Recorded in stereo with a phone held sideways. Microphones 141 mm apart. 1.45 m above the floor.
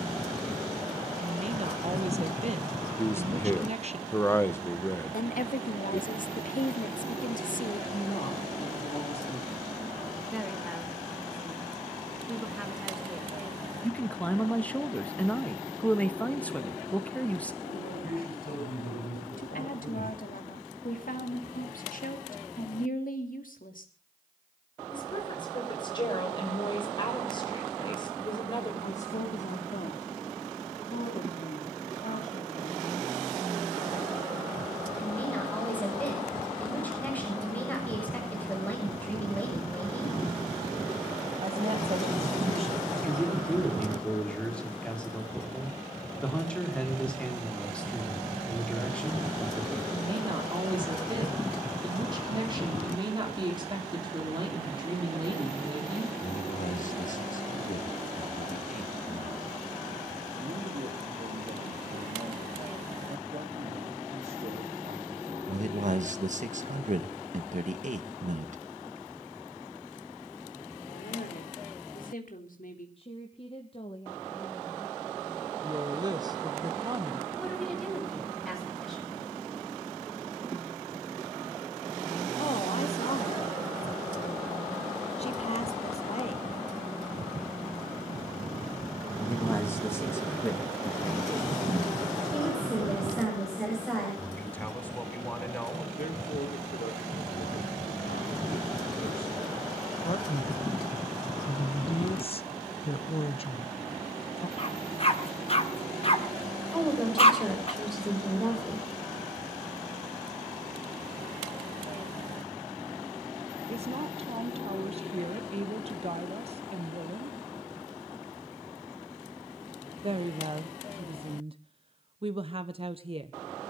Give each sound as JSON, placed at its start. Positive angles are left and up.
{"t": 1.2, "sound": "a woman speaking", "side_deg": -50, "distance_m": 1.1}
{"t": 3.0, "sound": "a man speaking", "side_deg": 15, "distance_m": 1.2}
{"t": 5.1, "sound": "a woman speaking", "side_deg": 65, "distance_m": 0.7}
{"t": 7.9, "sound": "a woman speaking", "side_deg": 40, "distance_m": 3.0}
{"t": 10.3, "sound": "a woman speaking", "side_deg": -5, "distance_m": 3.0}
{"t": 13.8, "sound": "a man speaking", "side_deg": 10, "distance_m": 1.5}
{"t": 17.6, "sound": "a man speaking", "side_deg": 75, "distance_m": 9.0}
{"t": 19.4, "sound": "a woman speaking", "side_deg": 70, "distance_m": 3.0}
{"t": 24.9, "sound": "a woman speaking", "side_deg": 30, "distance_m": 5.5}
{"t": 28.8, "sound": "a woman speaking", "side_deg": 50, "distance_m": 2.5}
{"t": 35.0, "sound": "a woman speaking", "side_deg": 10, "distance_m": 6.5}
{"t": 41.4, "sound": "a woman speaking", "side_deg": -40, "distance_m": 7.5}
{"t": 42.9, "sound": "a man speaking", "side_deg": 5, "distance_m": 5.0}
{"t": 49.9, "sound": "a woman speaking", "side_deg": -30, "distance_m": 4.0}
{"t": 56.2, "sound": "a man speaking", "side_deg": 60, "distance_m": 2.0}
{"t": 60.4, "sound": "a man speaking", "side_deg": -50, "distance_m": 4.0}
{"t": 65.5, "sound": "a man speaking", "side_deg": -55, "distance_m": 1.4}
{"t": 70.9, "sound": "a woman speaking", "side_deg": 70, "distance_m": 3.5}
{"t": 73.0, "sound": "a woman speaking", "side_deg": 40, "distance_m": 1.7}
{"t": 75.6, "sound": "a woman speaking", "side_deg": -25, "distance_m": 0.8}
{"t": 77.3, "sound": "a woman speaking", "side_deg": 0, "distance_m": 9.5}
{"t": 82.4, "sound": "a woman speaking", "side_deg": 45, "distance_m": 2.0}
{"t": 89.2, "sound": "a man speaking", "side_deg": 15, "distance_m": 2.5}
{"t": 92.3, "sound": "a woman speaking", "side_deg": 0, "distance_m": 9.0}
{"t": 94.2, "sound": "a man speaking", "side_deg": 10, "distance_m": 5.5}
{"t": 96.0, "sound": "a man speaking", "side_deg": 85, "distance_m": 4.0}
{"t": 100.0, "sound": "a man speaking", "side_deg": 40, "distance_m": 0.7}
{"t": 104.6, "sound": "a dog barking", "side_deg": 40, "distance_m": 1.9}
{"t": 106.7, "sound": "a woman speaking", "side_deg": 0, "distance_m": 7.5}
{"t": 113.7, "sound": "a woman speaking", "side_deg": -45, "distance_m": 1.4}
{"t": 120.0, "sound": "a woman speaking", "side_deg": -40, "distance_m": 1.0}